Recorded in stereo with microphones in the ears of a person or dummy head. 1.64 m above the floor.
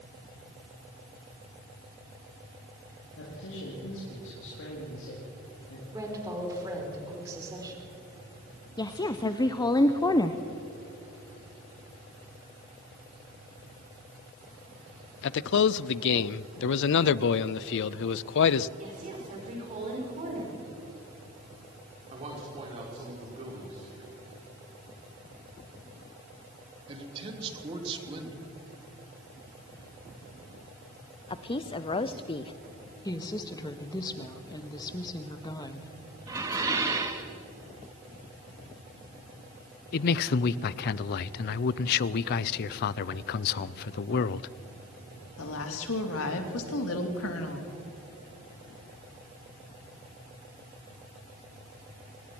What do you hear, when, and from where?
3.2 s a man speaking: 75° left (ahead or behind), 3.5 m
5.9 s a woman speaking: 20° right (ahead or behind), 4 m
8.8 s a woman speaking: 15° left (ahead or behind), 0.6 m
15.2 s a man speaking: 70° left (ahead or behind), 0.5 m
18.8 s a woman speaking: 40° right (ahead or behind), 4.5 m
22.1 s a man speaking: 35° right (ahead or behind), 4.5 m
26.9 s a man speaking: 30° right (ahead or behind), 2.5 m
31.3 s a woman speaking: 30° left (ahead or behind), 0.7 m
33.0 s a woman speaking: 20° left (ahead or behind), 1.6 m
36.3 s dishes clattering: 15° right (ahead or behind), 1.3 m
39.9 s a man speaking: 55° left (ahead or behind), 0.6 m
45.4 s a woman speaking: 85° left, 2.5 m